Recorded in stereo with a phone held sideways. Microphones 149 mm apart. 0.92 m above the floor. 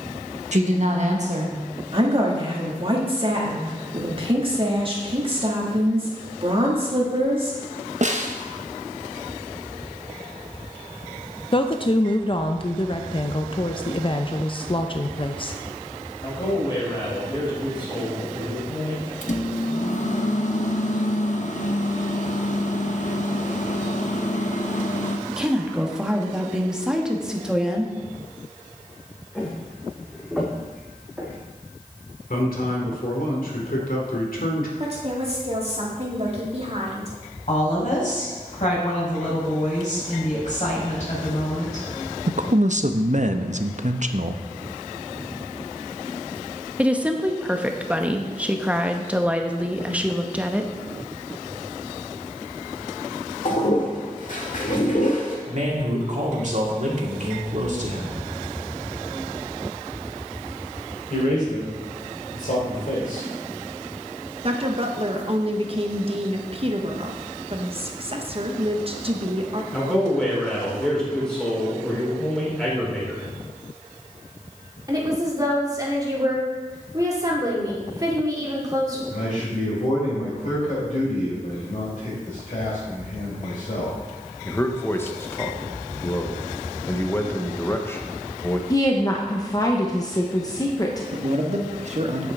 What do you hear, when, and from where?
0.5 s a woman speaking: 50° right (ahead or behind), 1.3 m
1.9 s a woman speaking: 40° right (ahead or behind), 2 m
8.0 s a snare drum: 55° right (ahead or behind), 0.9 m
11.5 s a woman speaking: 35° left (ahead or behind), 0.6 m
16.2 s a man speaking: 35° left (ahead or behind), 4.5 m
19.2 s a microwave: 55° left (ahead or behind), 0.9 m
25.3 s a woman speaking: 5° right (ahead or behind), 1.3 m
29.4 s footsteps: 10° left (ahead or behind), 5 m; by 31.4 s 10° right (ahead or behind), 3 m
32.3 s a man speaking: 75° left (ahead or behind), 2.5 m
34.8 s a woman speaking: 45° right (ahead or behind), 2.5 m
37.5 s a woman speaking: 55° left (ahead or behind), 4.5 m
42.3 s a man speaking: 55° right (ahead or behind), 0.6 m
46.8 s a woman speaking: 10° right (ahead or behind), 0.8 m
53.5 s a toilet flushing: 60° left (ahead or behind), 1.7 m
55.5 s a man speaking: 55° right (ahead or behind), 2 m
61.1 s a man speaking: 65° left (ahead or behind), 3 m
64.4 s a woman speaking: 40° right (ahead or behind), 0.9 m
69.7 s a man speaking: 5° left (ahead or behind), 3.5 m
74.9 s a woman speaking: 25° right (ahead or behind), 2 m
79.1 s a man speaking: 60° left (ahead or behind), 4 m
84.5 s a man speaking: 15° left (ahead or behind), 0.9 m
88.7 s a woman speaking: 25° left (ahead or behind), 0.9 m
91.1 s a man speaking: 50° right (ahead or behind), 1.2 m